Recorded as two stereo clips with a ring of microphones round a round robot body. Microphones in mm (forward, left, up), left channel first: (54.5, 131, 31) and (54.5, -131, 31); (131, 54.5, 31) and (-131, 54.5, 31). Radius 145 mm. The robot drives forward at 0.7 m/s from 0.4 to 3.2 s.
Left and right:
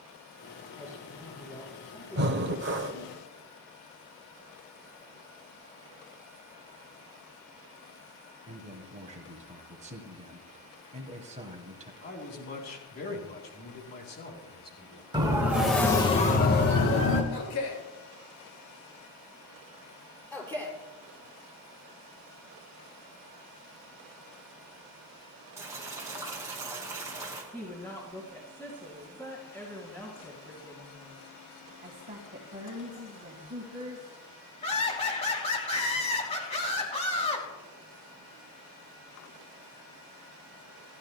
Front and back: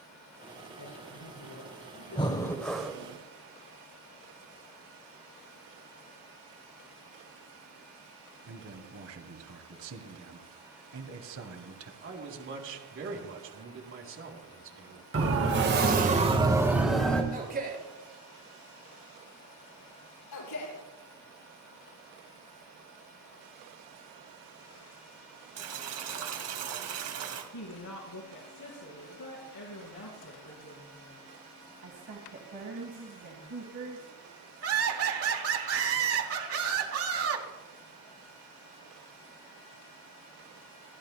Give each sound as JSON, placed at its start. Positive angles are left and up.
{"t": 0.8, "sound": "a man speaking", "azimuth_deg": 15, "distance_m": 6.5}
{"t": 2.1, "sound": "breathing", "azimuth_deg": -65, "distance_m": 1.4}
{"t": 8.5, "sound": "a man speaking", "azimuth_deg": -155, "distance_m": 1.8}
{"t": 12.0, "sound": "a man speaking", "azimuth_deg": 145, "distance_m": 3.5}
{"t": 15.1, "sound": "a siren", "azimuth_deg": -160, "distance_m": 2.0}
{"t": 17.3, "sound": "a man speaking", "azimuth_deg": 125, "distance_m": 6.0}
{"t": 20.3, "sound": "a man speaking", "azimuth_deg": 10, "distance_m": 7.5}
{"t": 25.6, "sound": "boiling", "azimuth_deg": -170, "distance_m": 2.0}
{"t": 27.5, "sound": "a woman speaking", "azimuth_deg": 10, "distance_m": 3.5}
{"t": 31.8, "sound": "a woman speaking", "azimuth_deg": -150, "distance_m": 3.0}
{"t": 34.6, "sound": "laughter", "azimuth_deg": 160, "distance_m": 3.0}